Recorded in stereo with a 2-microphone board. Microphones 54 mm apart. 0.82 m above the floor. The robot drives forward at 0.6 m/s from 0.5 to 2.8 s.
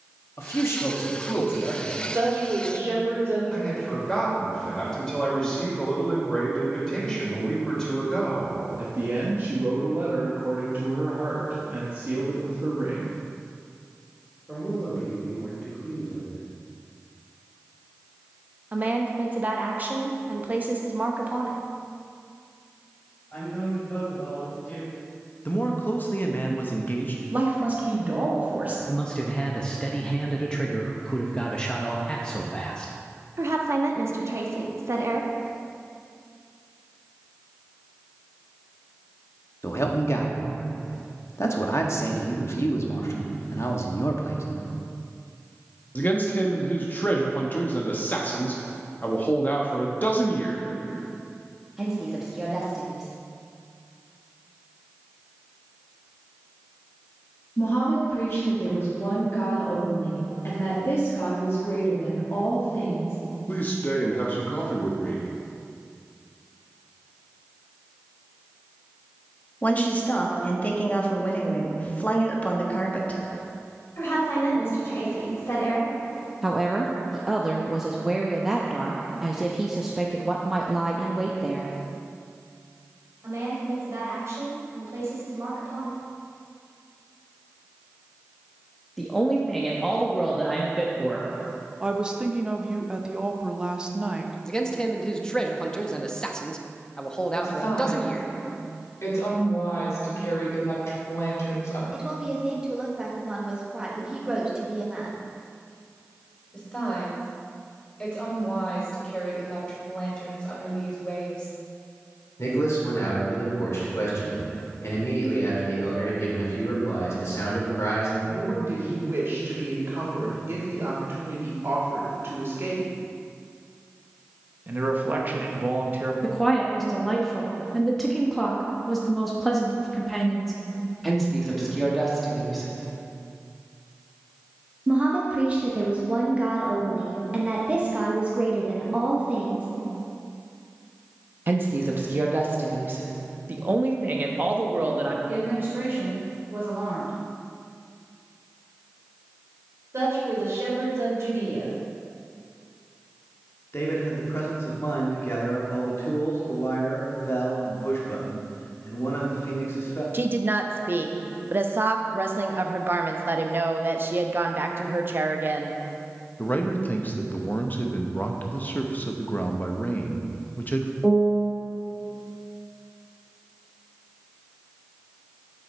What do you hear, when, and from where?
0.4 s a man speaking: 60° left (ahead or behind), 1.5 m; by 2.0 s 45° left (ahead or behind), 1.8 m
2.1 s a woman speaking: 65° right (ahead or behind), 2.5 m; by 3.4 s 60° right (ahead or behind), 2.5 m
3.5 s a man speaking: 15° left (ahead or behind), 2.5 m
8.8 s a man speaking: 45° right (ahead or behind), 1.1 m
14.5 s a man speaking: 5° right (ahead or behind), 2 m
18.7 s a woman speaking: 35° right (ahead or behind), 0.9 m
23.3 s a man speaking: 30° left (ahead or behind), 3 m
25.4 s a man speaking: 40° left (ahead or behind), 0.8 m
27.3 s a man speaking: 35° right (ahead or behind), 1.4 m
28.9 s a man speaking: 20° left (ahead or behind), 0.6 m
33.4 s a woman speaking: 70° right (ahead or behind), 1.0 m
39.6 s a man speaking: 65° left (ahead or behind), 1.0 m
46.0 s a man speaking: 35° left (ahead or behind), 0.8 m
51.8 s a woman speaking: 5° right (ahead or behind), 1.1 m
57.6 s a woman speaking: 60° left (ahead or behind), 1.9 m
63.5 s a man speaking: 35° left (ahead or behind), 0.9 m
69.6 s a woman speaking: 30° left (ahead or behind), 1.1 m
74.0 s a woman speaking: 55° left (ahead or behind), 3 m
76.4 s a woman speaking: 10° right (ahead or behind), 0.6 m
83.2 s a woman speaking: 75° right (ahead or behind), 3 m
89.0 s a man speaking: centre (ahead or behind), 0.7 m
91.8 s a woman speaking: 20° right (ahead or behind), 0.6 m
94.5 s a man speaking: 15° left (ahead or behind), 0.7 m
97.4 s a woman speaking: 70° left (ahead or behind), 2.5 m
101.9 s a woman speaking: 20° right (ahead or behind), 1.3 m
106.5 s a woman speaking: 25° left (ahead or behind), 3 m
112.4 s a man speaking: 70° left (ahead or behind), 2.5 m
118.2 s a woman speaking: 55° right (ahead or behind), 2 m
124.7 s a man speaking: 40° right (ahead or behind), 0.9 m
126.2 s a woman speaking: 5° left (ahead or behind), 0.7 m
131.0 s a woman speaking: centre (ahead or behind), 1.9 m
134.9 s a woman speaking: 30° right (ahead or behind), 1.0 m
141.5 s a woman speaking: 45° right (ahead or behind), 0.8 m
143.5 s a man speaking: 40° right (ahead or behind), 0.9 m
145.2 s a woman speaking: 45° right (ahead or behind), 3 m
149.9 s a woman speaking: 70° right (ahead or behind), 2.5 m
153.7 s a man speaking: 60° left (ahead or behind), 1.5 m
160.1 s a woman speaking: 50° right (ahead or behind), 0.6 m
166.4 s a man speaking: 35° left (ahead or behind), 0.7 m
171.0 s a piano: centre (ahead or behind), 1.3 m